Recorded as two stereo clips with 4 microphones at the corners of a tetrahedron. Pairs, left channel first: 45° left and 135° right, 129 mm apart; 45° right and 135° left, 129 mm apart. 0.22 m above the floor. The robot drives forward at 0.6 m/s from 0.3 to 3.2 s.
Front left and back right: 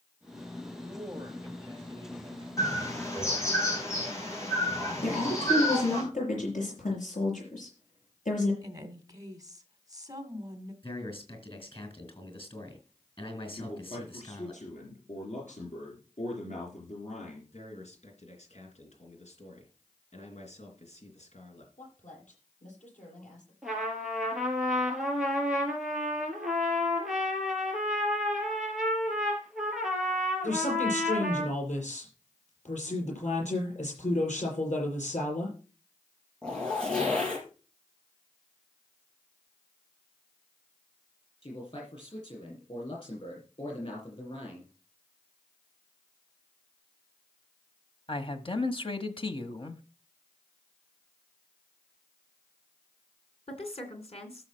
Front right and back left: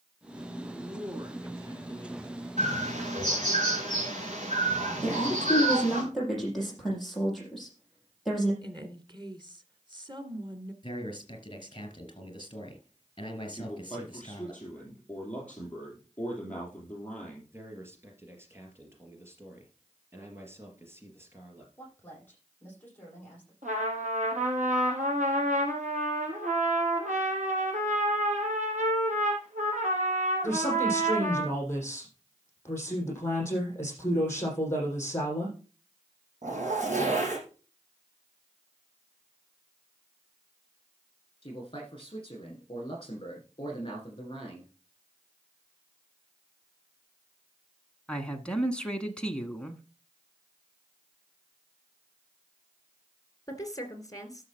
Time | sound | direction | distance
0.7 | a man speaking | 150° left | 1.2 m
2.6 | a bird | 110° left | 4 m
5.0 | a woman speaking | 45° left | 7 m
8.6 | a woman speaking | 170° left | 2 m
10.8 | a man speaking | straight ahead | 3.5 m
13.5 | a man speaking | 35° left | 4 m
17.5 | a man speaking | 65° left | 3.5 m
21.8 | a woman speaking | 30° left | 9 m
23.6 | a trumpet | 135° left | 4 m
30.4 | a woman speaking | 25° left | 7.5 m
36.4 | a zipper | 125° left | 5 m
41.4 | a man speaking | 5° left | 7 m
48.1 | a man speaking | 35° left | 1.3 m
53.5 | a woman speaking | 15° left | 2.5 m